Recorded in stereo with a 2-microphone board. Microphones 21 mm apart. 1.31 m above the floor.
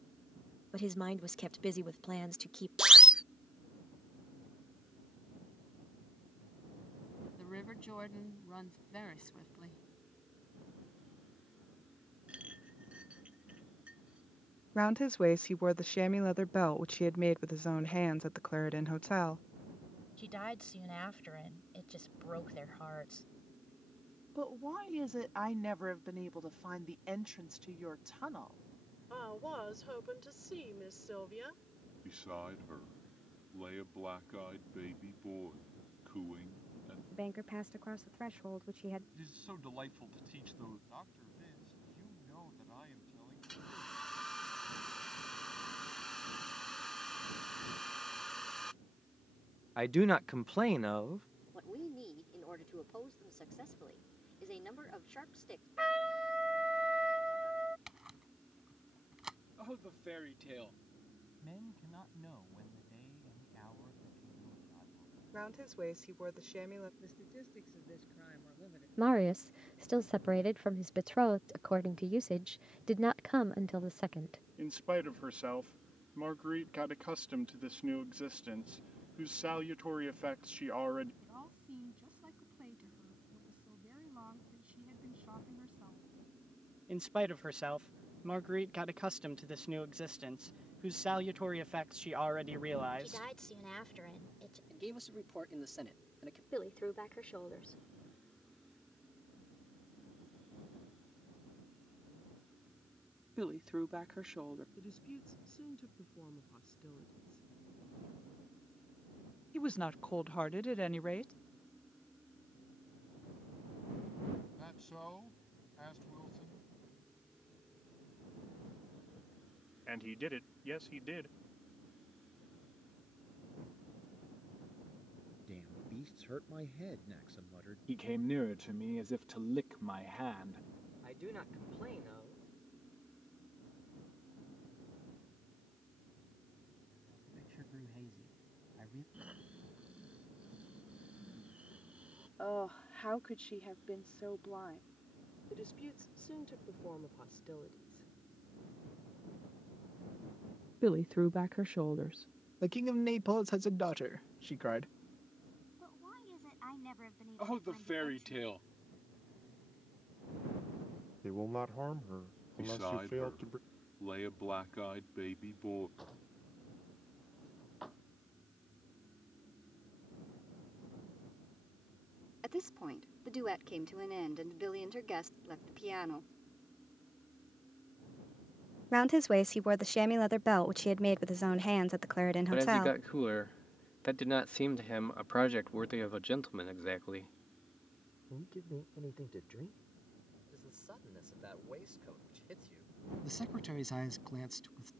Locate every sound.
0.7 s a woman speaking: 30° left (ahead or behind)
2.8 s a siren: 40° right (ahead or behind)
7.4 s a woman speaking: 55° left (ahead or behind)
12.3 s a clink: 75° right (ahead or behind)
14.8 s a woman speaking: 80° left
20.2 s a woman speaking: 50° left (ahead or behind)
24.4 s a woman speaking: 35° right (ahead or behind)
29.1 s a woman speaking: 5° right (ahead or behind)
32.0 s a man speaking: 55° right (ahead or behind)
37.1 s a woman speaking: 75° right (ahead or behind)
39.1 s a man speaking: 85° right
40.9 s a man speaking: 25° left (ahead or behind)
43.4 s a hair dryer: 20° left (ahead or behind)
49.8 s a man speaking: 20° right (ahead or behind)
51.5 s a woman speaking: 35° left (ahead or behind)
55.8 s a trumpet: 25° right (ahead or behind)
57.9 s a camera shutter: 25° right (ahead or behind)
59.6 s a man speaking: 25° right (ahead or behind)
61.4 s a man speaking: 30° left (ahead or behind)
65.3 s a woman speaking: 45° right (ahead or behind)
67.0 s a man speaking: 40° left (ahead or behind)
69.0 s a woman speaking: 40° right (ahead or behind)
74.6 s a man speaking: 75° right (ahead or behind)
81.2 s a woman speaking: 85° right
86.9 s a man speaking: 45° right (ahead or behind)
93.0 s a woman speaking: 25° left (ahead or behind)
94.7 s a man speaking: 5° right (ahead or behind)
96.5 s a woman speaking: 75° left (ahead or behind)
103.4 s a woman speaking: 30° right (ahead or behind)
104.8 s a woman speaking: 40° left (ahead or behind)
109.5 s a woman speaking: 65° left (ahead or behind)
114.6 s a man speaking: 20° left (ahead or behind)
119.9 s a man speaking: 15° left (ahead or behind)
125.5 s a man speaking: 30° right (ahead or behind)
127.9 s a man speaking: 25° right (ahead or behind)
131.0 s a man speaking: 45° right (ahead or behind)
137.3 s a man speaking: 50° right (ahead or behind)
139.1 s snoring: 85° right
142.4 s a woman speaking: 65° left (ahead or behind)
145.5 s a woman speaking: 75° left (ahead or behind)
150.8 s a woman speaking: 75° right (ahead or behind)
152.6 s a man speaking: 10° left (ahead or behind)
155.8 s a woman speaking: 25° left (ahead or behind)
157.4 s a man speaking: 25° left (ahead or behind)
161.2 s a man speaking: 10° right (ahead or behind)
162.6 s a man speaking: 85° left
166.0 s a drawer: 10° left (ahead or behind)
172.4 s a woman speaking: 35° right (ahead or behind)
178.9 s a woman speaking: 15° left (ahead or behind)
182.5 s a man speaking: 80° left
188.3 s a man speaking: 85° left
190.5 s a man speaking: 55° right (ahead or behind)
193.2 s a man speaking: 15° left (ahead or behind)